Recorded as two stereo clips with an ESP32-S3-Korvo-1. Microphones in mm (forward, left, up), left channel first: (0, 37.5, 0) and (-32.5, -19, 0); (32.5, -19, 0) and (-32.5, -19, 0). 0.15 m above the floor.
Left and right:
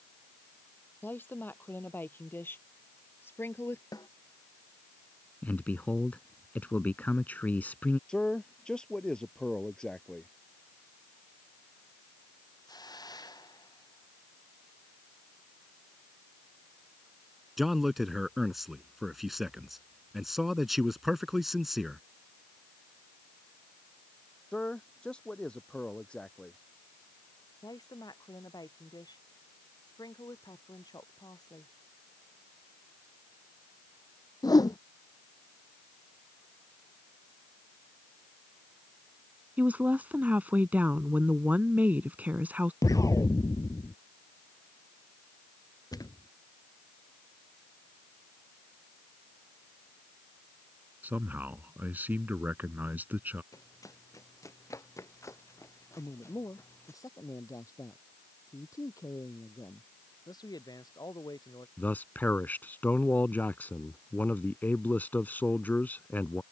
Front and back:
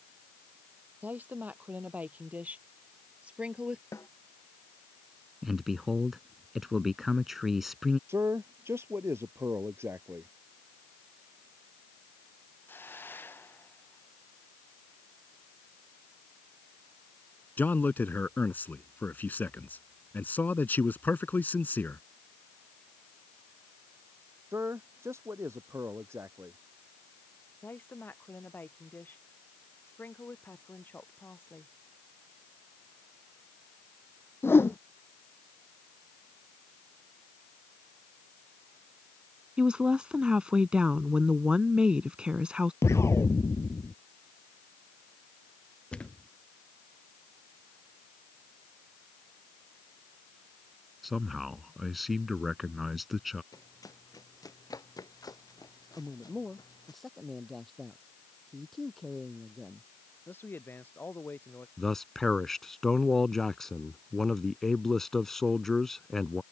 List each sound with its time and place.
1.0 s a woman speaking: 120° left; by 3.8 s 110° left
3.9 s a snare drum: 40° left
5.4 s a man speaking: 100° left
8.1 s a man speaking: 135° left
12.7 s a hiss: 60° left
17.6 s a man speaking: 35° right
24.5 s a man speaking: 135° left
27.6 s a woman speaking: 60° left
34.4 s a whoosh: 50° left
39.6 s a woman speaking: 125° right
42.8 s an explosion: 40° left
45.9 s a thud: 75° left
51.0 s a man speaking: 90° right
53.5 s running footsteps: 25° left; by 57.0 s 10° left
56.0 s a man speaking: 90° left
60.3 s a man speaking: 60° left
61.8 s a man speaking: 80° left